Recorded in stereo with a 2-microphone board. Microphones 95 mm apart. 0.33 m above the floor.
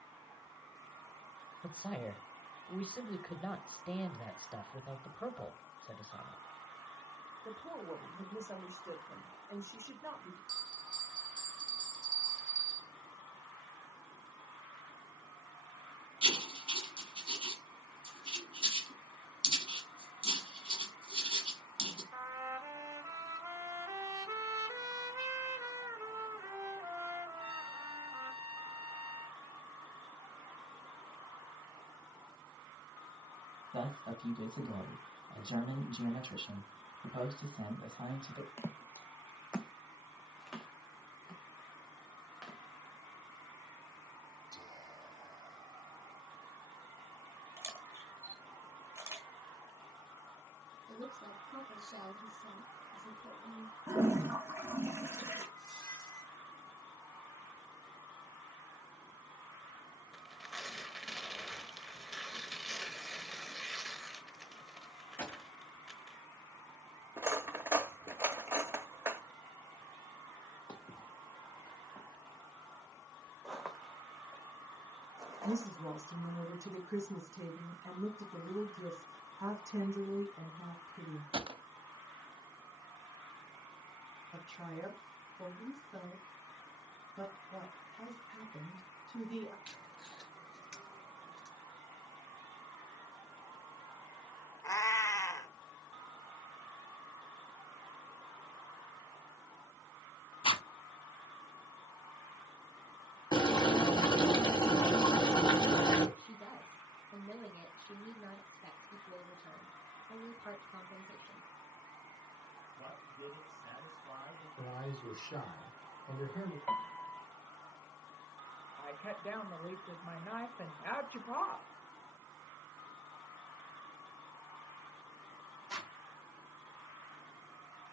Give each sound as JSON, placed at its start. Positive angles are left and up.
{"t": 1.6, "sound": "a man speaking", "side_deg": 15, "distance_m": 1.0}
{"t": 7.5, "sound": "a woman speaking", "side_deg": -30, "distance_m": 1.0}
{"t": 10.5, "sound": "a bell", "side_deg": 45, "distance_m": 3.0}
{"t": 16.2, "sound": "writing", "side_deg": -70, "distance_m": 1.4}
{"t": 22.1, "sound": "a trumpet", "side_deg": -35, "distance_m": 1.3}
{"t": 27.3, "sound": "a trumpet", "side_deg": -80, "distance_m": 1.4}
{"t": 33.7, "sound": "a man speaking", "side_deg": -60, "distance_m": 2.5}
{"t": 38.6, "sound": "footsteps", "side_deg": 25, "distance_m": 0.6}
{"t": 44.5, "sound": "whispering", "side_deg": -45, "distance_m": 1.8}
{"t": 47.6, "sound": "a camera shutter", "side_deg": -30, "distance_m": 1.5}
{"t": 50.9, "sound": "a woman speaking", "side_deg": -40, "distance_m": 3.5}
{"t": 53.9, "sound": "a toilet flushing", "side_deg": -30, "distance_m": 1.7}
{"t": 55.5, "sound": "a squeak", "side_deg": 40, "distance_m": 4.0}
{"t": 60.1, "sound": "tearing paper", "side_deg": -5, "distance_m": 0.9}
{"t": 65.2, "sound": "a gunshot", "side_deg": 20, "distance_m": 2.5}
{"t": 67.2, "sound": "cutlery clinking", "side_deg": -25, "distance_m": 0.6}
{"t": 70.7, "sound": "footsteps", "side_deg": 40, "distance_m": 3.0}
{"t": 75.4, "sound": "a woman speaking", "side_deg": -30, "distance_m": 3.5}
{"t": 81.3, "sound": "a gunshot", "side_deg": -65, "distance_m": 0.6}
{"t": 84.3, "sound": "a woman speaking", "side_deg": 5, "distance_m": 3.0}
{"t": 89.7, "sound": "tape being pulled", "side_deg": -10, "distance_m": 3.0}
{"t": 94.6, "sound": "a cat meowing", "side_deg": 35, "distance_m": 0.7}
{"t": 100.4, "sound": "a zipper", "side_deg": 70, "distance_m": 0.6}
{"t": 103.3, "sound": "boiling", "side_deg": 50, "distance_m": 2.5}
{"t": 106.2, "sound": "a woman speaking", "side_deg": -15, "distance_m": 4.0}
{"t": 112.8, "sound": "a man speaking", "side_deg": -30, "distance_m": 4.5}
{"t": 114.6, "sound": "a man speaking", "side_deg": 50, "distance_m": 1.9}
{"t": 116.7, "sound": "a piano", "side_deg": 20, "distance_m": 0.7}
{"t": 118.8, "sound": "a woman speaking", "side_deg": 20, "distance_m": 1.0}
{"t": 125.7, "sound": "a zipper", "side_deg": -5, "distance_m": 3.0}